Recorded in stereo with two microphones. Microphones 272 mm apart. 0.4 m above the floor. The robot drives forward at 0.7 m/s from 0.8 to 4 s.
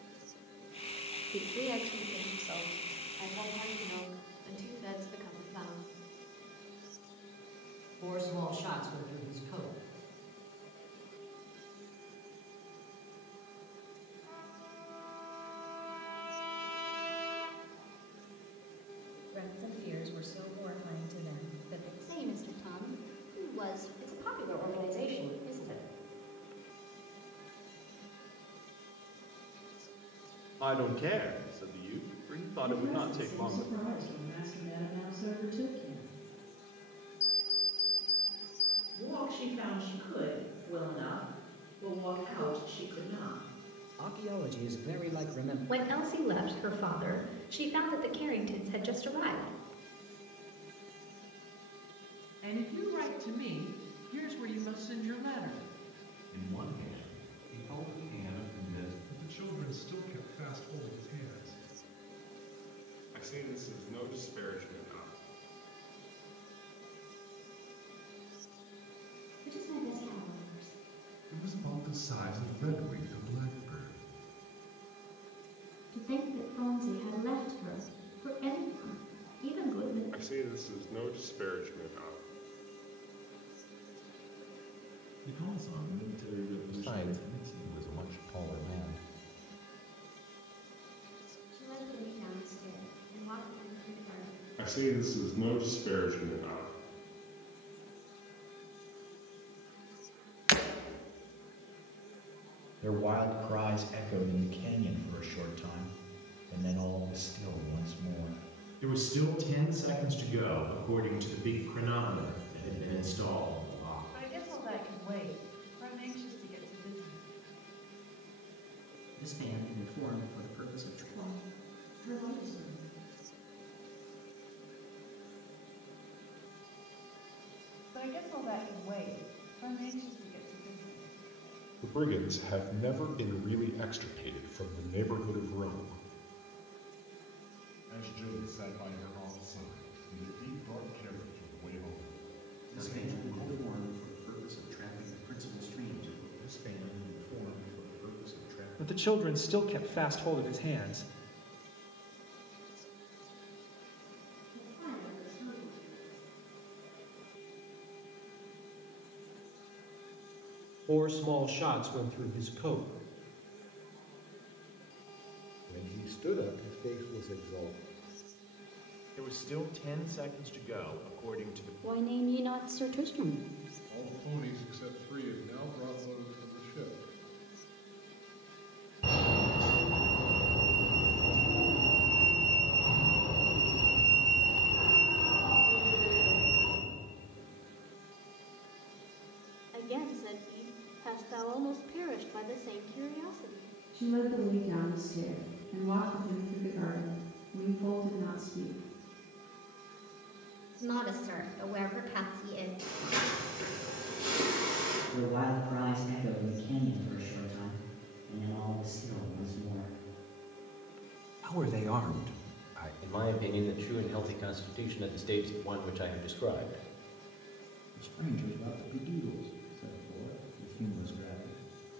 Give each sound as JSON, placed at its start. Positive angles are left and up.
{"t": 1.3, "sound": "a woman speaking", "side_deg": -5, "distance_m": 1.0}
{"t": 8.0, "sound": "a man speaking", "side_deg": -10, "distance_m": 4.0}
{"t": 14.3, "sound": "a trumpet", "side_deg": 10, "distance_m": 2.0}
{"t": 19.3, "sound": "a woman speaking", "side_deg": -40, "distance_m": 2.0}
{"t": 22.0, "sound": "a woman speaking", "side_deg": 15, "distance_m": 1.3}
{"t": 24.0, "sound": "a woman speaking", "side_deg": -10, "distance_m": 3.0}
{"t": 30.6, "sound": "a man speaking", "side_deg": -15, "distance_m": 1.2}
{"t": 32.6, "sound": "a woman speaking", "side_deg": -30, "distance_m": 5.5}
{"t": 37.2, "sound": "an alarm clock", "side_deg": -55, "distance_m": 1.7}
{"t": 38.9, "sound": "a woman speaking", "side_deg": -10, "distance_m": 5.0}
{"t": 44.0, "sound": "a man speaking", "side_deg": -35, "distance_m": 1.3}
{"t": 45.7, "sound": "a woman speaking", "side_deg": -40, "distance_m": 1.8}
{"t": 52.4, "sound": "a woman speaking", "side_deg": -45, "distance_m": 2.0}
{"t": 56.3, "sound": "a man speaking", "side_deg": -15, "distance_m": 3.5}
{"t": 59.1, "sound": "a man speaking", "side_deg": -55, "distance_m": 2.5}
{"t": 63.1, "sound": "a man speaking", "side_deg": 5, "distance_m": 3.0}
{"t": 69.5, "sound": "a woman speaking", "side_deg": -15, "distance_m": 5.0}
{"t": 71.3, "sound": "a man speaking", "side_deg": -60, "distance_m": 2.5}
{"t": 75.9, "sound": "a woman speaking", "side_deg": 5, "distance_m": 4.0}
{"t": 80.1, "sound": "a man speaking", "side_deg": -5, "distance_m": 0.8}
{"t": 85.2, "sound": "a man speaking", "side_deg": -65, "distance_m": 2.5}
{"t": 86.7, "sound": "a man speaking", "side_deg": 20, "distance_m": 0.9}
{"t": 91.5, "sound": "a woman speaking", "side_deg": -5, "distance_m": 4.0}
{"t": 94.6, "sound": "a man speaking", "side_deg": 15, "distance_m": 3.0}
{"t": 100.5, "sound": "breaking glass", "side_deg": -50, "distance_m": 1.2}
{"t": 102.8, "sound": "a man speaking", "side_deg": -40, "distance_m": 1.8}
{"t": 108.8, "sound": "a man speaking", "side_deg": -55, "distance_m": 3.0}
{"t": 114.1, "sound": "a woman speaking", "side_deg": 0, "distance_m": 2.5}
{"t": 119.2, "sound": "a man speaking", "side_deg": -70, "distance_m": 3.0}
{"t": 121.2, "sound": "a woman speaking", "side_deg": -25, "distance_m": 4.5}
{"t": 127.9, "sound": "a woman speaking", "side_deg": 10, "distance_m": 2.5}
{"t": 131.8, "sound": "a man speaking", "side_deg": 20, "distance_m": 1.0}
{"t": 137.9, "sound": "a man speaking", "side_deg": 10, "distance_m": 2.0}
{"t": 142.7, "sound": "a man speaking", "side_deg": -30, "distance_m": 3.5}
{"t": 146.4, "sound": "a man speaking", "side_deg": -45, "distance_m": 2.0}
{"t": 148.8, "sound": "a man speaking", "side_deg": 20, "distance_m": 0.9}
{"t": 154.5, "sound": "a woman speaking", "side_deg": -25, "distance_m": 4.0}
{"t": 160.9, "sound": "a man speaking", "side_deg": -25, "distance_m": 1.5}
{"t": 165.7, "sound": "a man speaking", "side_deg": 30, "distance_m": 0.9}
{"t": 169.2, "sound": "a man speaking", "side_deg": 5, "distance_m": 0.9}
{"t": 171.8, "sound": "a woman speaking", "side_deg": -20, "distance_m": 0.8}
{"t": 173.9, "sound": "a man speaking", "side_deg": -50, "distance_m": 1.7}
{"t": 179.0, "sound": "a fire alarm", "side_deg": 20, "distance_m": 1.9}
{"t": 189.7, "sound": "a woman speaking", "side_deg": -15, "distance_m": 0.9}
{"t": 193.9, "sound": "a woman speaking", "side_deg": -25, "distance_m": 3.0}
{"t": 200.8, "sound": "a woman speaking", "side_deg": -30, "distance_m": 1.8}
{"t": 202.8, "sound": "breathing", "side_deg": -15, "distance_m": 5.0}
{"t": 205.1, "sound": "a man speaking", "side_deg": -30, "distance_m": 4.0}
{"t": 211.4, "sound": "a man speaking", "side_deg": -10, "distance_m": 0.9}
{"t": 213.0, "sound": "a man speaking", "side_deg": 15, "distance_m": 1.6}
{"t": 218.0, "sound": "a man speaking", "side_deg": 15, "distance_m": 2.5}